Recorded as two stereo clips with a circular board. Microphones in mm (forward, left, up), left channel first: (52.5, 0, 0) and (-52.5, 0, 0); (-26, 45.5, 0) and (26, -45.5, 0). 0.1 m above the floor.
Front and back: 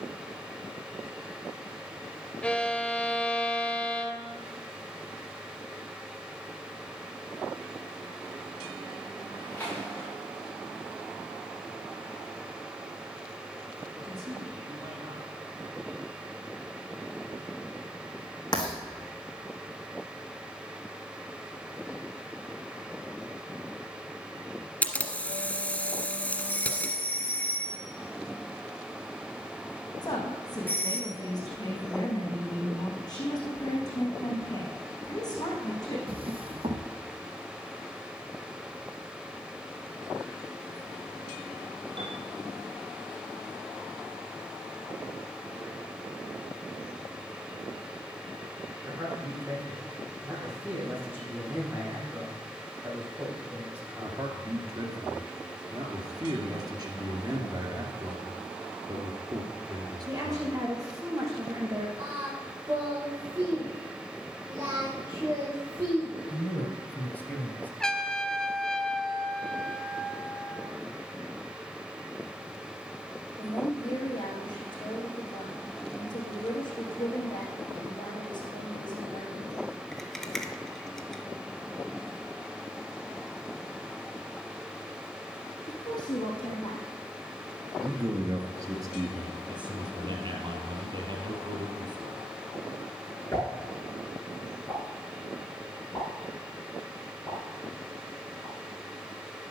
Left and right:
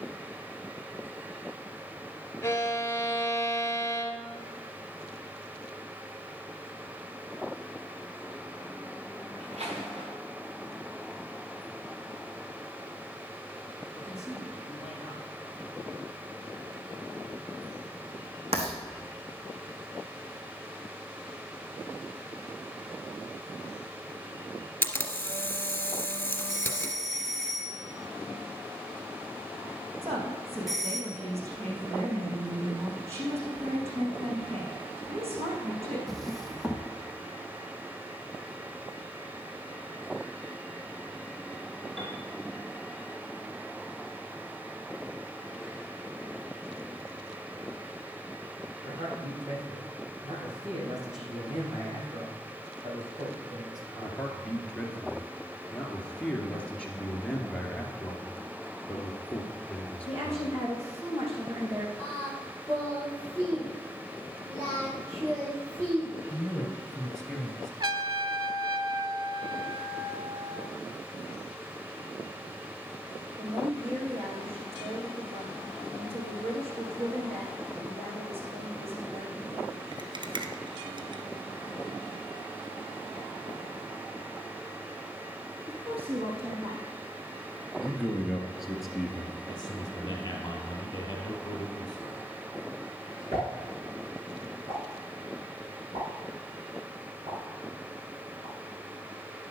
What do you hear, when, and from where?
2.4 s a violin: 75° left, 1.1 m
9.3 s a splash: 75° right, 6 m
13.9 s a man speaking: 140° right, 4.5 m
18.5 s writing: 50° right, 3 m
24.8 s a camera shutter: 60° left, 1.5 m
26.5 s a doorbell: 25° left, 1.8 m
30.0 s a woman speaking: 50° right, 5.5 m
36.1 s a drawer: 150° right, 1.2 m
42.0 s a piano: 150° right, 3.5 m
48.9 s a man speaking: 110° right, 5.5 m
54.0 s a man speaking: 165° right, 2.0 m
60.1 s a woman speaking: 125° right, 5.5 m
62.0 s singing: 115° right, 6.5 m
66.3 s a man speaking: 45° left, 1.7 m
67.8 s a trumpet: 80° right, 0.6 m
73.4 s a woman speaking: 45° right, 4.5 m
79.9 s a rattle: 85° right, 1.0 m
85.7 s a woman speaking: 45° right, 4 m
87.8 s a man speaking: 145° right, 1.8 m
89.5 s a man speaking: 160° left, 2.5 m
93.3 s a pop: 60° right, 6.5 m